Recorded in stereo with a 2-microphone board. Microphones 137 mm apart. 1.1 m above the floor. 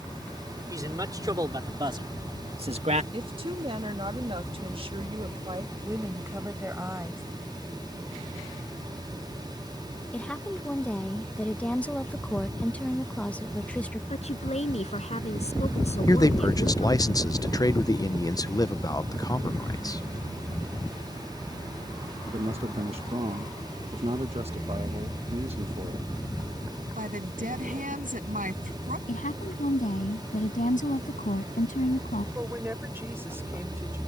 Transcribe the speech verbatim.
He's in much trouble about the buzzer. Says Grant. If two men are not enough to ensure you a fight, women covered their eyes. It happened one day that a damsel of the court, entering the closet where Tristram, but you blame me for having spoken so. Here they purchased licenses to trade with the Indians who live about the copper mines. It must have been a strong. There's not a justifiable reason for it. By the dead hands at my throat. It happened one day that a damsel of the court, entering the closet. Well, whenever Jesus came to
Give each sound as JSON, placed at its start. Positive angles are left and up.
{"t": 0.7, "sound": "a man speaking", "side_deg": -25}
{"t": 3.1, "sound": "a woman speaking", "side_deg": -40}
{"t": 5.8, "sound": "a woman speaking", "side_deg": -20}
{"t": 10.1, "sound": "a woman speaking", "side_deg": 10}
{"t": 14.1, "sound": "a woman speaking", "side_deg": 55}
{"t": 16.1, "sound": "a man speaking", "side_deg": 25}
{"t": 22.3, "sound": "a man speaking", "side_deg": -50}
{"t": 27.0, "sound": "a woman speaking", "side_deg": -85}
{"t": 29.1, "sound": "a woman speaking", "side_deg": 80}
{"t": 32.4, "sound": "a woman speaking", "side_deg": -15}